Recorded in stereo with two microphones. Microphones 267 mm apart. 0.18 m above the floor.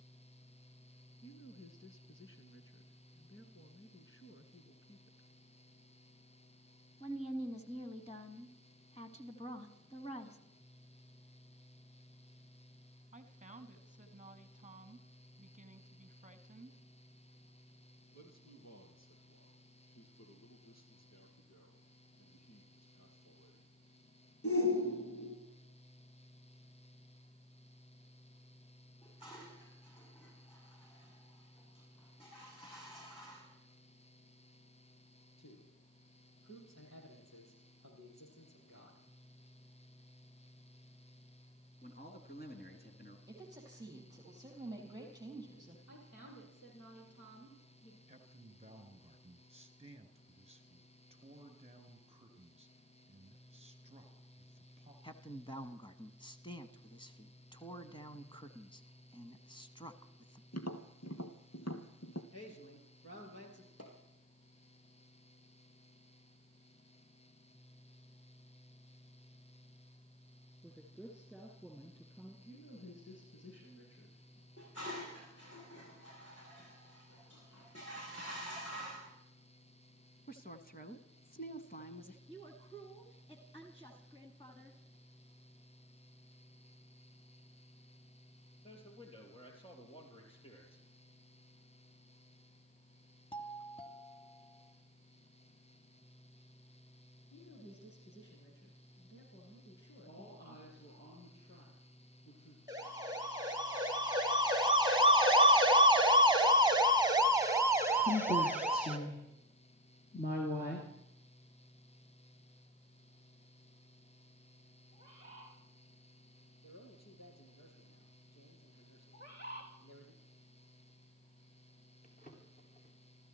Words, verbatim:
You know his disposition, Richard, and therefore may be sure he will keep it. When the onion is nearly done, add to the broth the rice. "I found it," said naughty Tom, beginning to be frightened. "Let us move on," said Bob. "'Tis but a little distance down to Darrow, and the heat is past already." two. Proofs and evidences of the existence of God. When all the preliminaries have been arranged. If it succeeds, it will certainly make great changes. And "I found it," said naughty Tom. Be- Captain Baumgarten stamped with his feet, tore down curtains, and struck with the palm. Captain Baumgarten stamped with his feet, tore down curtains, and struck with the. Occasionally, Brown glances. With a good stout woman to come. You know his disposition, Richard. For sore throat, snail slime was a. You are cruel and unjust, grandfather. There's the window where I saw the wandering spirits. You know his disposition, Richard. Therefore, may be sure. All eyes were on the trap, which was. Come back, sir, my wife. There are only two beds in the nursery now, Jane's and her nurse's. And there was.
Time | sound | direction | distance
1.2 | a woman speaking | 50° left (ahead or behind) | 2 m
7.0 | a woman speaking | 25° left (ahead or behind) | 1.7 m
13.1 | a woman speaking | 30° right (ahead or behind) | 1.4 m
18.1 | a man speaking | 70° left (ahead or behind) | 4 m
24.4 | a shout | 55° left (ahead or behind) | 3 m
29.0 | dishes clattering | 20° left (ahead or behind) | 7.5 m
35.4 | a man speaking | 75° left (ahead or behind) | 6 m
41.8 | a man speaking | 35° left (ahead or behind) | 2 m
43.3 | a woman speaking | 15° right (ahead or behind) | 5 m
45.9 | a woman speaking | 60° left (ahead or behind) | 6.5 m
48.1 | a man speaking | 25° right (ahead or behind) | 2.5 m
55.0 | a man speaking | 15° left (ahead or behind) | 1.1 m
60.5 | tapping | 70° left (ahead or behind) | 1.5 m
62.3 | a man speaking | 60° left (ahead or behind) | 4.5 m
63.8 | a pop | 55° left (ahead or behind) | 3.5 m
70.6 | a woman speaking | 5° left (ahead or behind) | 4 m
72.5 | a woman speaking | 65° left (ahead or behind) | 8.5 m
74.6 | dishes clattering | 65° left (ahead or behind) | 9 m
80.3 | a woman speaking | 30° left (ahead or behind) | 1.3 m
82.3 | a woman speaking | 20° left (ahead or behind) | 1.7 m
88.6 | a man speaking | 20° left (ahead or behind) | 4.5 m
93.3 | a doorbell | 20° left (ahead or behind) | 1.9 m
97.3 | a woman speaking | 55° left (ahead or behind) | 8 m
100.0 | a woman speaking | 40° left (ahead or behind) | 5.5 m
102.7 | a siren | 15° right (ahead or behind) | 3.5 m
108.0 | a woman speaking | 35° left (ahead or behind) | 2.5 m
114.9 | a bird | 50° left (ahead or behind) | 7 m
116.6 | a man speaking | 70° left (ahead or behind) | 5 m
119.1 | a bird | 40° left (ahead or behind) | 3 m
122.0 | a drawer | 30° left (ahead or behind) | 3 m